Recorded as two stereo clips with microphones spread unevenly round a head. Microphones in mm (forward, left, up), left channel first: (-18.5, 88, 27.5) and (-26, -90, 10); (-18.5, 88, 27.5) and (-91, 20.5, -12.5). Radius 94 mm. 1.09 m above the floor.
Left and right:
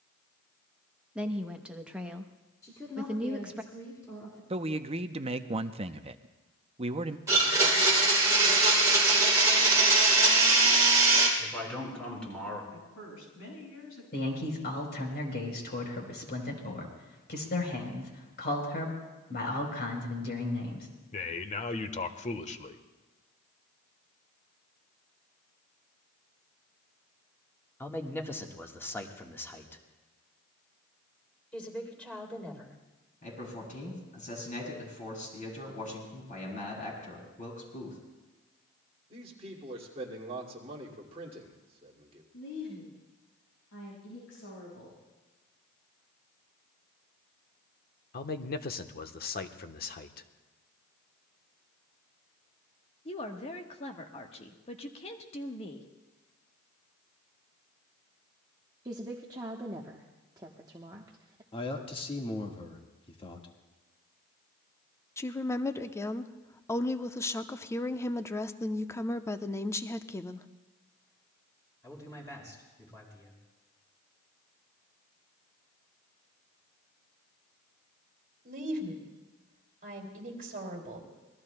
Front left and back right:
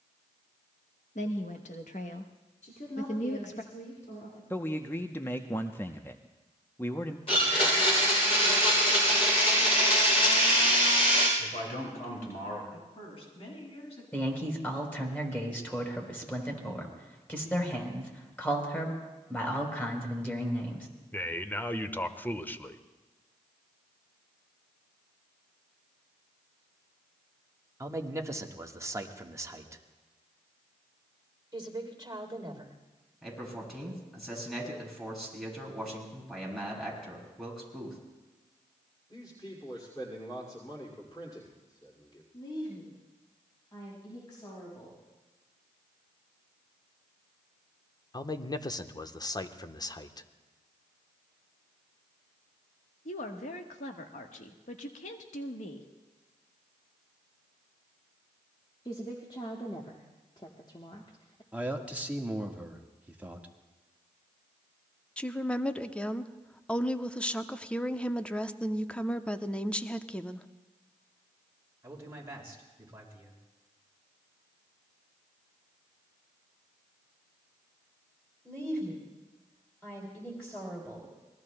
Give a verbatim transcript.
Then he went to the trail. With a new expression. So we agreed to make one thing of it. We were to... If I don't come tomorrow... At first, many years ago... The Yankees all turned their gaze toward her resplendent orb, kissed their hands, called her by all kinds of endearing names. Nay, now you talk foolishly. How magnificent was the sight from this height. She's a bigger child than ever. April fourteenth, assassinated in Ford's Theater, Washington, by a mad actor, Wilkes Booth. These people are spending lots of money for printing, said Lincoln. Leave me. I am inexorable. How magnificent was the sight from this height. You are very clever, Archie, but you can't do me. She's a bigger child than ever, Temperance remarked. I ought to see more of her, he thought. She remembered again, only with the shock of hearing him address the newcomer by the name she had given. I will do my best, replied the youth. Leave me. I am inexorable.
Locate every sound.
1.1 s a woman speaking: 10° right, 0.9 m
2.6 s a woman speaking: 15° left, 2.5 m
4.5 s a man speaking: 45° right, 0.6 m
7.3 s a blender: 15° right, 3 m
11.4 s a man speaking: straight ahead, 4.5 m
12.7 s a woman speaking: 70° left, 6.5 m
14.1 s a man speaking: 120° left, 4 m
21.1 s a man speaking: 130° left, 1.1 m
27.8 s a man speaking: 165° left, 1.5 m
31.5 s a woman speaking: 170° left, 3.5 m
33.2 s a man speaking: 135° left, 7 m
39.1 s a man speaking: 30° right, 2.5 m
42.3 s a woman speaking: 95° left, 6 m
48.1 s a man speaking: 105° left, 1.0 m
53.0 s a woman speaking: 25° left, 1.3 m
58.9 s a woman speaking: 25° right, 1.0 m
61.5 s a man speaking: 150° left, 1.7 m
65.2 s a woman speaking: 155° left, 0.7 m
71.8 s a man speaking: 160° left, 5.5 m
78.5 s a woman speaking: 45° right, 3 m